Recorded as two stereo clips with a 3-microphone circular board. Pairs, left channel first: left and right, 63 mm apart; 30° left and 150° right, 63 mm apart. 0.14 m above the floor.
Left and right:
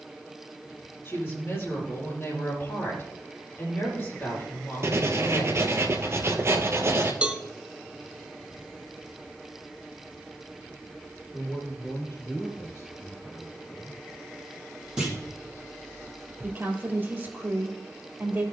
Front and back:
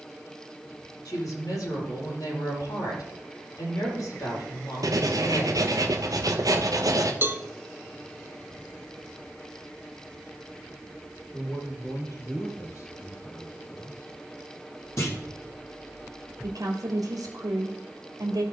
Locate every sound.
1.1 s a woman speaking: 40° left, 4.5 m
4.8 s writing: 135° right, 1.2 m
7.2 s a cowbell: 150° right, 0.7 m
11.3 s a man speaking: 55° left, 4 m
15.0 s a clunk: 10° right, 3 m
16.4 s a woman speaking: 150° right, 2.5 m